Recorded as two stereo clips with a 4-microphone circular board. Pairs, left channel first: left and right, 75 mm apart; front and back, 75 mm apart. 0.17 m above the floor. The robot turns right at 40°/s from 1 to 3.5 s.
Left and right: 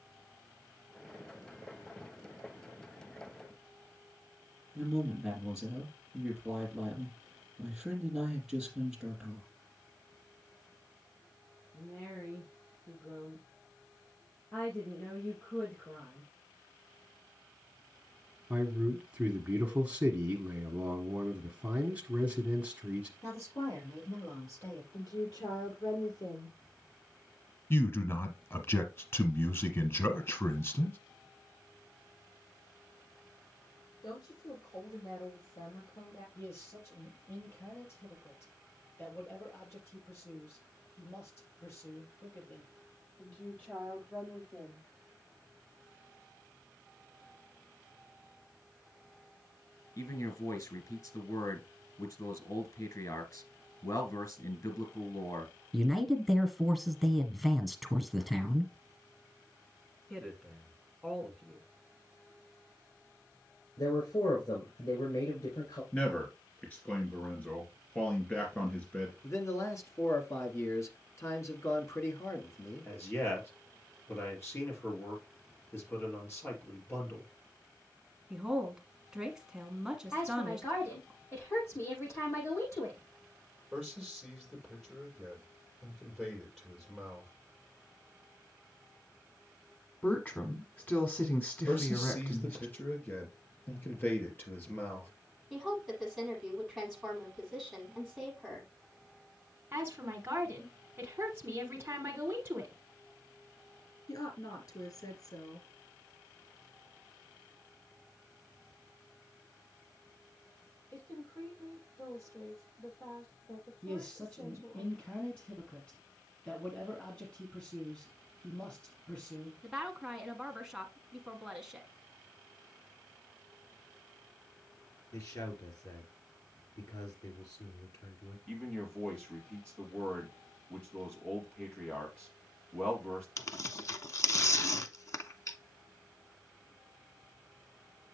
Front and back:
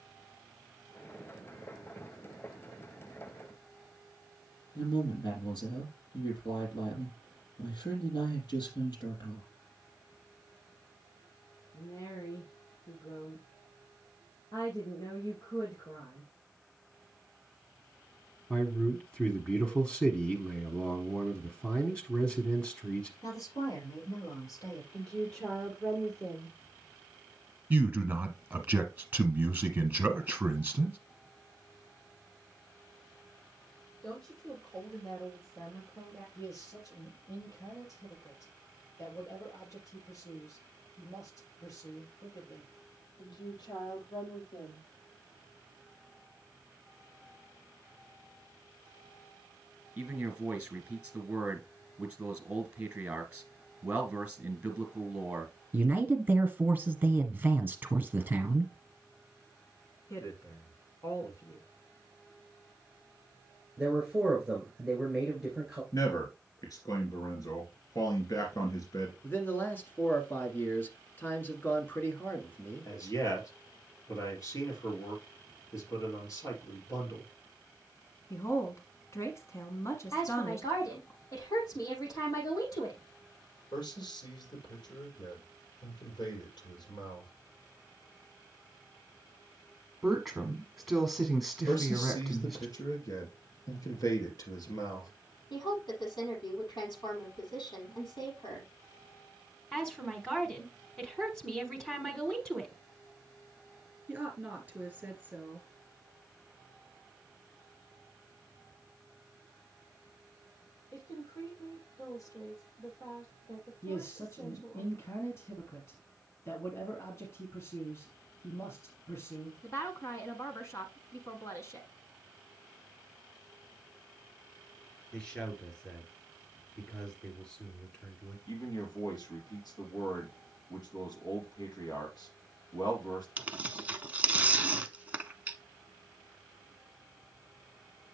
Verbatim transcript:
In a moment, mademoiselle, he replied lightly. My friend and I have just finished our talk. Mary, he groaned. I didn't know you could cry. My route through the beautiful city lay along one of the finest residence streets. Now the squire made no long stay. Dear child, run within. You do not object to music in church, for instance? Don't you feel cold in that old farmer coat? He is such an incarnate hypocrite that whatever object he pursues, he must pursue wickedly. Dear child, run within. Even your voice repeats the word which those old patriarchs, well versed in biblical lore, united their forces, they advanced towards the town. Hit it then, all of you. There were four of them, and they were made of different colors. Never, exclaimed Lorenzo, falling back on his bed. Within the last four or five years, times have gone pretty hard with me. As yet, what I have seen of her work is but an unsightly bundle. Behold, Drakestail, much astonished. As for my garden, it hurts me every time I go into it. Ursus seized the pitcher again and conveyed it to his mouth. Bertram, still sitting stiffly Ursus erect, seized the pitcher again and conveyed it to his mouth. We hoped that this interview would transform your position and save her. As for my garden, it hurts me every time I go into it. You ought not to have said so. It concretely illustrates the fact that the he is such an incarnate hypocrite that whatever object he pursues, he must pursue. The battle cry in a barber shop before blood is shed. They shout, I said, because they will soon return to it. Even your voice repeats the word which those old patriarchs, well versed.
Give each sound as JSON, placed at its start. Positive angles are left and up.
{"t": 4.8, "sound": "a woman speaking", "azimuth_deg": -5, "distance_m": 4.5}
{"t": 11.7, "sound": "a woman speaking", "azimuth_deg": 30, "distance_m": 3.0}
{"t": 18.5, "sound": "a man speaking", "azimuth_deg": -55, "distance_m": 1.2}
{"t": 23.2, "sound": "a woman speaking", "azimuth_deg": 45, "distance_m": 5.5}
{"t": 24.9, "sound": "a woman speaking", "azimuth_deg": 80, "distance_m": 4.0}
{"t": 27.7, "sound": "a man speaking", "azimuth_deg": 125, "distance_m": 1.5}
{"t": 34.0, "sound": "a woman speaking", "azimuth_deg": 80, "distance_m": 4.5}
{"t": 36.4, "sound": "a man speaking", "azimuth_deg": 40, "distance_m": 5.0}
{"t": 43.2, "sound": "a woman speaking", "azimuth_deg": 20, "distance_m": 6.5}
{"t": 50.0, "sound": "a man speaking", "azimuth_deg": 110, "distance_m": 2.0}
{"t": 55.7, "sound": "a man speaking", "azimuth_deg": 180, "distance_m": 1.4}
{"t": 60.1, "sound": "a woman speaking", "azimuth_deg": 10, "distance_m": 1.8}
{"t": 63.8, "sound": "a man speaking", "azimuth_deg": 95, "distance_m": 2.5}
{"t": 65.9, "sound": "a man speaking", "azimuth_deg": 25, "distance_m": 2.5}
{"t": 69.2, "sound": "a man speaking", "azimuth_deg": 55, "distance_m": 1.9}
{"t": 72.8, "sound": "a man speaking", "azimuth_deg": 35, "distance_m": 4.0}
{"t": 78.3, "sound": "a woman speaking", "azimuth_deg": -10, "distance_m": 1.5}
{"t": 80.1, "sound": "a woman speaking", "azimuth_deg": 40, "distance_m": 6.5}
{"t": 83.7, "sound": "a man speaking", "azimuth_deg": 5, "distance_m": 5.5}
{"t": 90.0, "sound": "a woman speaking", "azimuth_deg": 90, "distance_m": 1.3}
{"t": 91.7, "sound": "a man speaking", "azimuth_deg": 30, "distance_m": 3.0}
{"t": 95.5, "sound": "a woman speaking", "azimuth_deg": 5, "distance_m": 6.5}
{"t": 99.7, "sound": "a woman speaking", "azimuth_deg": -75, "distance_m": 1.2}
{"t": 104.1, "sound": "a woman speaking", "azimuth_deg": 110, "distance_m": 3.5}
{"t": 110.9, "sound": "a woman speaking", "azimuth_deg": 40, "distance_m": 6.0}
{"t": 113.8, "sound": "a man speaking", "azimuth_deg": 20, "distance_m": 1.5}
{"t": 119.6, "sound": "a woman speaking", "azimuth_deg": -5, "distance_m": 1.4}
{"t": 125.1, "sound": "a man speaking", "azimuth_deg": 75, "distance_m": 3.0}
{"t": 128.5, "sound": "a man speaking", "azimuth_deg": 20, "distance_m": 4.0}
{"t": 133.4, "sound": "tearing paper", "azimuth_deg": 115, "distance_m": 0.6}